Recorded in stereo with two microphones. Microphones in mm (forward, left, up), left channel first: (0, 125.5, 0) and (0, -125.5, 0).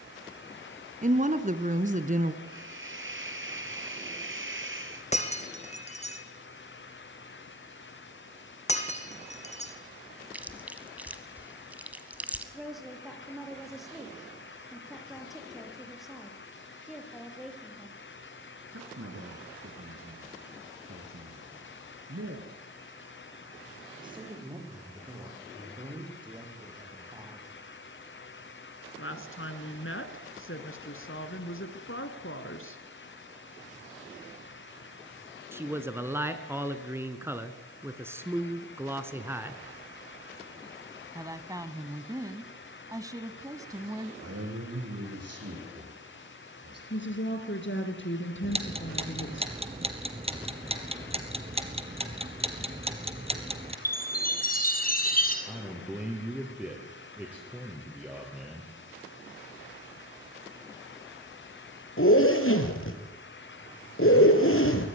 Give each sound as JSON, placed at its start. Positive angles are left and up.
{"t": 1.0, "sound": "a woman speaking", "side_deg": -30, "distance_m": 1.6}
{"t": 2.4, "sound": "a hiss", "side_deg": -50, "distance_m": 1.7}
{"t": 5.1, "sound": "breaking glass", "side_deg": 25, "distance_m": 2.5}
{"t": 10.3, "sound": "chewing", "side_deg": -5, "distance_m": 1.7}
{"t": 12.5, "sound": "a woman speaking", "side_deg": 0, "distance_m": 5.0}
{"t": 18.7, "sound": "a man speaking", "side_deg": -60, "distance_m": 3.0}
{"t": 24.0, "sound": "a woman speaking", "side_deg": -20, "distance_m": 7.0}
{"t": 29.0, "sound": "a woman speaking", "side_deg": 55, "distance_m": 2.0}
{"t": 35.5, "sound": "a man speaking", "side_deg": -10, "distance_m": 2.0}
{"t": 41.1, "sound": "a woman speaking", "side_deg": -15, "distance_m": 1.5}
{"t": 44.2, "sound": "a man speaking", "side_deg": -70, "distance_m": 7.5}
{"t": 46.9, "sound": "a woman speaking", "side_deg": 50, "distance_m": 4.0}
{"t": 48.4, "sound": "ticking", "side_deg": -25, "distance_m": 2.0}
{"t": 53.9, "sound": "a chime", "side_deg": 35, "distance_m": 3.5}
{"t": 55.5, "sound": "a man speaking", "side_deg": -5, "distance_m": 4.0}
{"t": 62.0, "sound": "a zipper", "side_deg": 55, "distance_m": 2.5}